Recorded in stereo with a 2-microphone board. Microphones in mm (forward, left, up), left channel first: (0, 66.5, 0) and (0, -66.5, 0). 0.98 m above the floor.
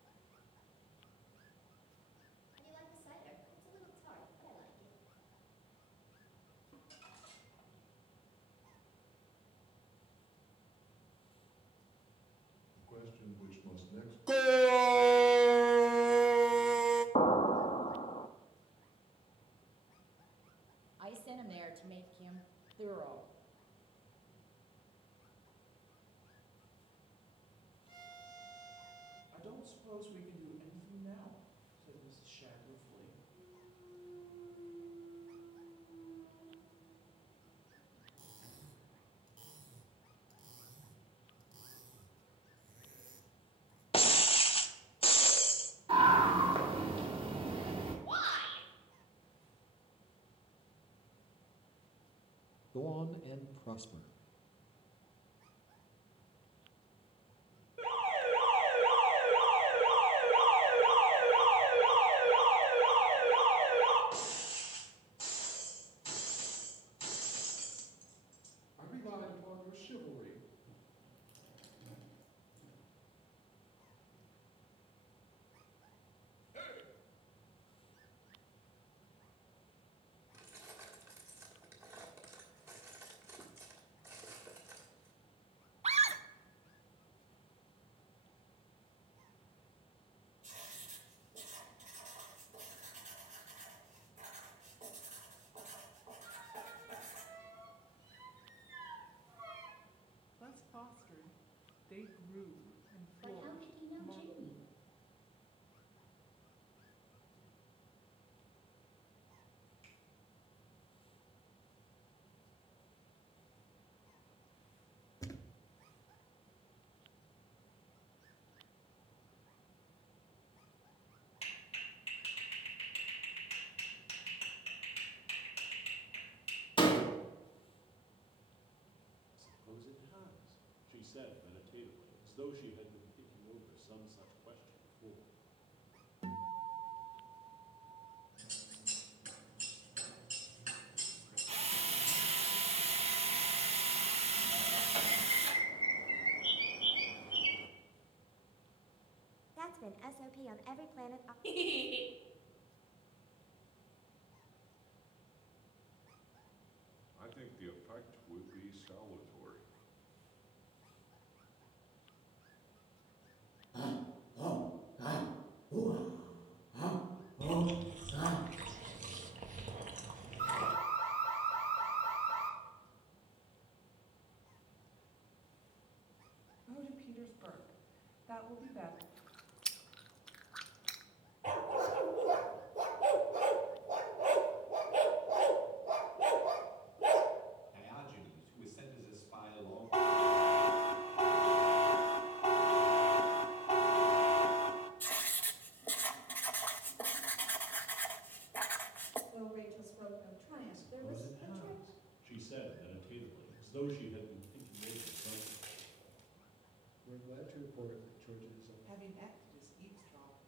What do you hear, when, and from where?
2.6 s a woman speaking: 80° left, 3 m
6.7 s crumpling: 45° left (ahead or behind), 1.7 m
12.8 s a man speaking: 70° left (ahead or behind), 2.5 m
14.3 s a shout: 5° right (ahead or behind), 0.8 m
17.1 s an explosion: 50° left (ahead or behind), 0.5 m
21.0 s a woman speaking: 45° right (ahead or behind), 1.0 m
27.9 s a violin: 40° left (ahead or behind), 1.8 m
29.3 s a woman speaking: 75° right (ahead or behind), 2.5 m
33.3 s a clunk: 85° right, 4.5 m
38.2 s cutlery clinking: 80° right, 1.5 m
43.9 s breaking glass: 45° left (ahead or behind), 0.6 m
45.9 s a scream: 40° right (ahead or behind), 2.5 m
48.0 s a shout: 50° left (ahead or behind), 4 m
52.7 s a man speaking: 45° left (ahead or behind), 0.6 m
57.8 s an alarm: 65° right (ahead or behind), 2.5 m
64.1 s breaking glass: 45° left (ahead or behind), 3.5 m
68.8 s a man speaking: 65° left (ahead or behind), 3.5 m
70.7 s dripping: 40° right (ahead or behind), 3.5 m
76.5 s a man speaking: 65° left (ahead or behind), 1.4 m
80.3 s keys jangling: 20° right (ahead or behind), 1.7 m
85.8 s a scream: 55° right (ahead or behind), 0.6 m
90.4 s writing: 70° right (ahead or behind), 3 m
96.2 s a violin: 25° right (ahead or behind), 1.7 m
100.4 s a woman speaking: 10° left (ahead or behind), 1.0 m
103.2 s a woman speaking: 45° right (ahead or behind), 3.5 m
109.8 s a finger snap: 50° right (ahead or behind), 5 m
115.2 s a thud: 25° left (ahead or behind), 0.5 m
121.4 s a clap: 50° left (ahead or behind), 3 m
126.8 s a door slam: 40° left (ahead or behind), 1.0 m
129.4 s a man speaking: 40° right (ahead or behind), 1.7 m
136.2 s a guitar: 50° right (ahead or behind), 0.6 m
138.4 s scissors: 90° right, 4.5 m
141.5 s a drill: 50° right (ahead or behind), 0.7 m
145.1 s a bird: 35° left (ahead or behind), 1.0 m
149.6 s a woman speaking: 5° left (ahead or behind), 0.8 m
151.4 s a giggle: 55° left (ahead or behind), 1.7 m
157.2 s a man speaking: 5° left (ahead or behind), 1.6 m
163.7 s a shout: 35° left (ahead or behind), 3.5 m
167.4 s chewing: 75° right (ahead or behind), 1.0 m
170.4 s an alarm: 55° left (ahead or behind), 3.5 m
176.7 s a woman speaking: 10° right (ahead or behind), 1.9 m
179.0 s chewing: 5° left (ahead or behind), 0.6 m
181.4 s a dog barking: 65° right (ahead or behind), 1.0 m
187.7 s a man speaking: 75° left (ahead or behind), 4 m
189.9 s a buzzer: 60° left (ahead or behind), 0.8 m
195.0 s writing: 15° left (ahead or behind), 0.5 m
199.3 s a woman speaking: 60° right (ahead or behind), 3.5 m
200.7 s a man speaking: 65° left (ahead or behind), 3 m
204.4 s a crack: 60° right (ahead or behind), 2 m
207.1 s a man speaking: 75° right (ahead or behind), 1.7 m
208.8 s a woman speaking: 60° right (ahead or behind), 1.6 m